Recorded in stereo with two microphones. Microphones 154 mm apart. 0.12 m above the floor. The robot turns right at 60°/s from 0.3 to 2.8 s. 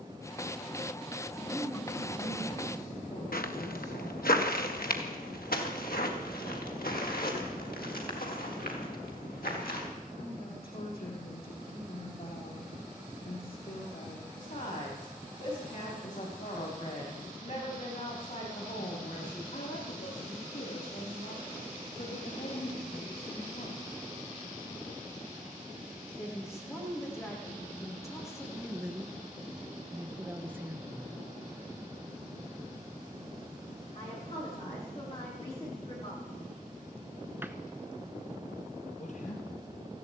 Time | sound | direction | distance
1.3 | a woman speaking | 5° left | 4 m
3.3 | footsteps | 80° left | 1.8 m
10.2 | a woman speaking | 75° left (ahead or behind) | 5 m
14.3 | a woman speaking | 65° left (ahead or behind) | 9 m
19.5 | a woman speaking | 75° left (ahead or behind) | 9 m
26.2 | a woman speaking | 20° left (ahead or behind) | 5.5 m
28.6 | a woman speaking | 15° right (ahead or behind) | 1.6 m
34.0 | a woman speaking | 40° left (ahead or behind) | 8.5 m
37.4 | a cupboard door | 15° right (ahead or behind) | 0.9 m
39.0 | a man speaking | 55° left (ahead or behind) | 3 m